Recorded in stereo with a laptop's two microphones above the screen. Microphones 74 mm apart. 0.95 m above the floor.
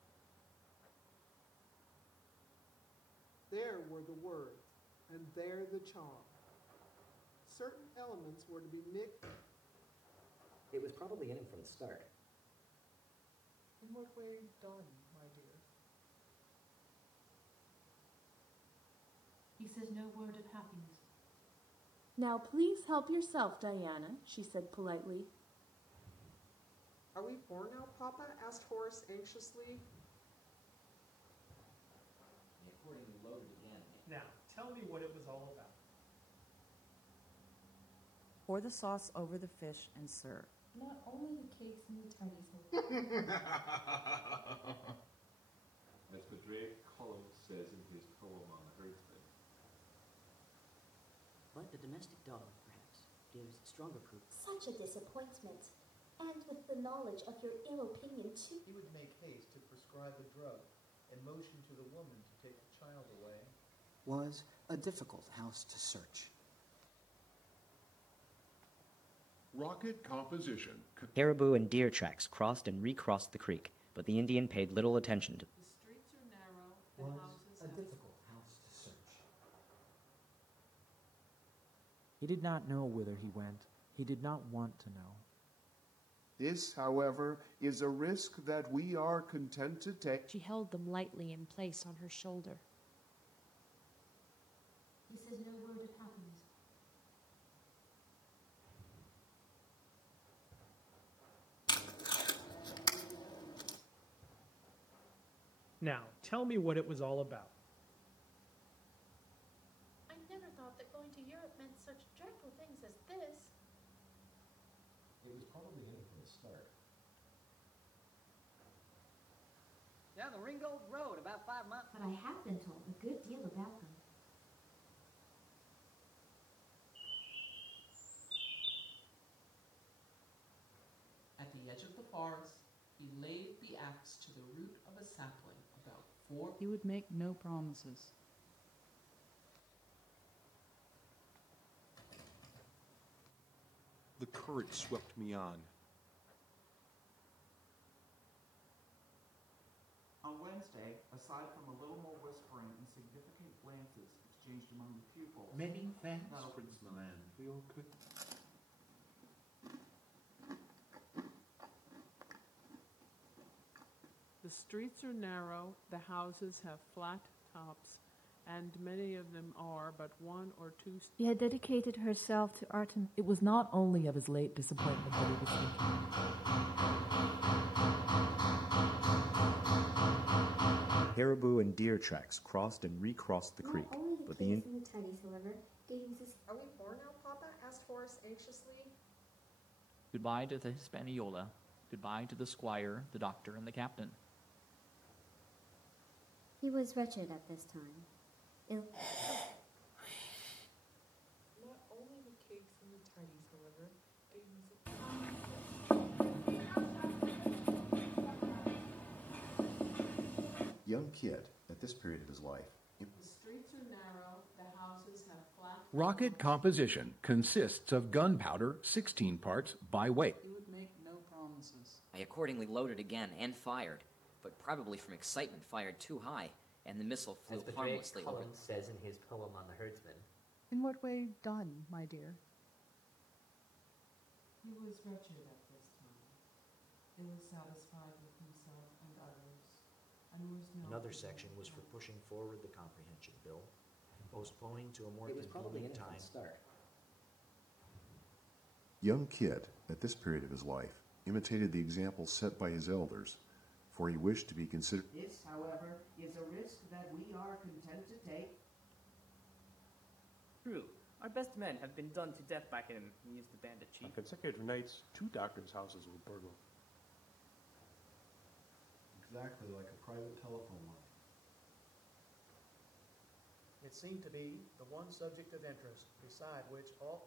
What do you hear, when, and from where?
3.5 s a woman speaking: 75° left (ahead or behind), 2 m
9.2 s a thud: 40° left (ahead or behind), 9 m
10.7 s a man speaking: 35° right (ahead or behind), 3 m
13.8 s a woman speaking: 65° right (ahead or behind), 3.5 m
19.6 s a woman speaking: 20° right (ahead or behind), 6 m
22.2 s a woman speaking: 80° right, 1.4 m
27.1 s a woman speaking: 50° left (ahead or behind), 3 m
32.6 s a man speaking: 85° left, 7.5 m
34.1 s a woman speaking: 40° right (ahead or behind), 7.5 m
38.5 s a woman speaking: 35° left (ahead or behind), 0.7 m
40.7 s a woman speaking: 75° left (ahead or behind), 4.5 m
42.7 s laughter: 60° left (ahead or behind), 3 m
46.1 s a man speaking: 70° right (ahead or behind), 8.5 m
51.5 s a man speaking: 10° left (ahead or behind), 1.9 m
54.3 s a woman speaking: 85° right, 4.5 m
58.7 s a man speaking: 70° left (ahead or behind), 5.5 m
64.1 s a man speaking: 60° right (ahead or behind), 1.3 m
69.5 s a man speaking: 20° left (ahead or behind), 1.7 m
71.2 s a man speaking: 15° right (ahead or behind), 0.6 m
75.6 s a woman speaking: centre (ahead or behind), 7.5 m
77.0 s a man speaking: 50° right (ahead or behind), 4 m
82.2 s a man speaking: 55° right (ahead or behind), 0.6 m
86.4 s a man speaking: 55° right (ahead or behind), 1.3 m
90.3 s a woman speaking: 10° left (ahead or behind), 0.6 m
95.1 s a woman speaking: 55° left (ahead or behind), 8.5 m
101.7 s tape being pulled: 70° left (ahead or behind), 1.6 m
105.8 s a woman speaking: 10° left (ahead or behind), 0.7 m
110.1 s a woman speaking: 5° right (ahead or behind), 5 m
115.2 s a man speaking: 80° right, 6 m
120.2 s a man speaking: 20° right (ahead or behind), 1.7 m
121.9 s a woman speaking: 15° right (ahead or behind), 8.5 m
127.0 s a bird: 10° left (ahead or behind), 9.5 m
131.4 s a woman speaking: 70° left (ahead or behind), 6.5 m
136.6 s a woman speaking: 15° left (ahead or behind), 0.5 m
142.0 s a rattle: 60° left (ahead or behind), 5.5 m
144.2 s a man speaking: 5° right (ahead or behind), 0.6 m
150.2 s a woman speaking: 60° right (ahead or behind), 8 m
155.5 s a man speaking: 20° right (ahead or behind), 2.5 m
157.9 s chewing: 50° right (ahead or behind), 1.5 m
164.4 s a woman speaking: 25° left (ahead or behind), 1.0 m
171.2 s a woman speaking: 20° left (ahead or behind), 0.8 m
173.2 s a woman speaking: 25° left (ahead or behind), 0.7 m
174.8 s hammering: 80° left, 4 m
181.2 s a man speaking: 45° left (ahead or behind), 0.7 m
183.6 s a woman speaking: 50° right (ahead or behind), 3.5 m
186.5 s a woman speaking: 50° left (ahead or behind), 4.5 m
190.1 s a man speaking: 10° right (ahead or behind), 0.6 m
196.6 s a woman speaking: 55° right (ahead or behind), 1.9 m
198.9 s breathing: 20° left (ahead or behind), 2 m
201.6 s a woman speaking: 5° left (ahead or behind), 3 m
204.9 s knocking: 25° left (ahead or behind), 1.5 m
210.9 s a man speaking: 60° left (ahead or behind), 1.8 m
213.2 s a woman speaking: 55° left (ahead or behind), 6.5 m
215.9 s a man speaking: 25° right (ahead or behind), 0.8 m
220.4 s a woman speaking: 60° right (ahead or behind), 2.5 m
222.1 s a man speaking: 5° right (ahead or behind), 1.5 m
227.5 s a man speaking: 45° left (ahead or behind), 2.5 m
230.7 s a woman speaking: 45° left (ahead or behind), 0.6 m
234.6 s a woman speaking: 70° left (ahead or behind), 8.5 m
240.8 s a man speaking: centre (ahead or behind), 2.5 m
245.3 s a man speaking: 60° left (ahead or behind), 3 m
249.0 s a man speaking: 45° right (ahead or behind), 1.1 m
255.1 s a man speaking: 30° right (ahead or behind), 7 m
260.6 s a man speaking: 35° right (ahead or behind), 1.4 m
264.0 s a man speaking: 55° left (ahead or behind), 1.2 m
269.1 s a man speaking: 35° right (ahead or behind), 6.5 m
273.8 s a man speaking: 50° right (ahead or behind), 3.5 m